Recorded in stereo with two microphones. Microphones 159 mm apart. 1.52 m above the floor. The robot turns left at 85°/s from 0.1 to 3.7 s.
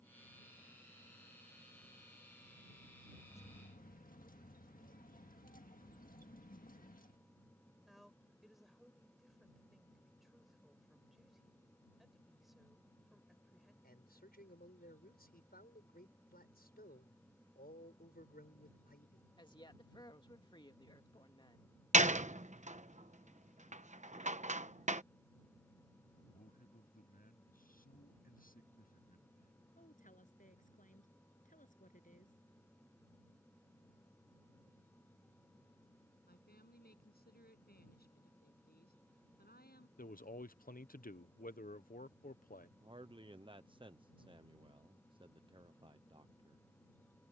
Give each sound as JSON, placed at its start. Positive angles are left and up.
{"t": 3.2, "sound": "keys jangling", "azimuth_deg": 145}
{"t": 7.8, "sound": "a woman speaking", "side_deg": 0}
{"t": 13.8, "sound": "a man speaking", "side_deg": 80}
{"t": 19.4, "sound": "a woman speaking", "side_deg": 30}
{"t": 21.9, "sound": "a door slam", "side_deg": -50}
{"t": 26.2, "sound": "a man speaking", "side_deg": 65}
{"t": 29.8, "sound": "a woman speaking", "side_deg": 55}
{"t": 36.3, "sound": "a woman speaking", "side_deg": 80}
{"t": 40.0, "sound": "a man speaking", "side_deg": 65}
{"t": 42.8, "sound": "a man speaking", "side_deg": -35}